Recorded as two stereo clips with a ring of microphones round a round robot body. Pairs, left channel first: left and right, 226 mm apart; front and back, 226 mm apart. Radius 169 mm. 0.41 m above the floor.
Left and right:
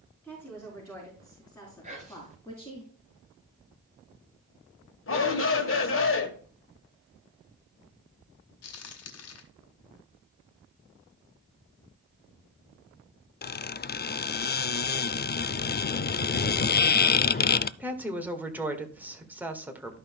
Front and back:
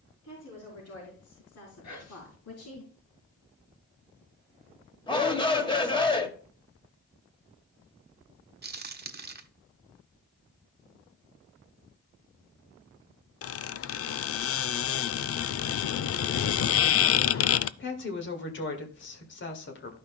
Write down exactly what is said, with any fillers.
Patsy was overjoyed at the success of the plot, which she... Patsy was overjoyed at the success of her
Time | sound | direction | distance
0.2 | a woman speaking | straight ahead | 5 m
1.8 | whispering | 30° right | 6.5 m
5.1 | a shout | 70° left | 1.9 m
8.6 | a crack | 130° left | 1.1 m
13.4 | a squeak | 35° left | 0.5 m
17.8 | a woman speaking | 10° right | 2.0 m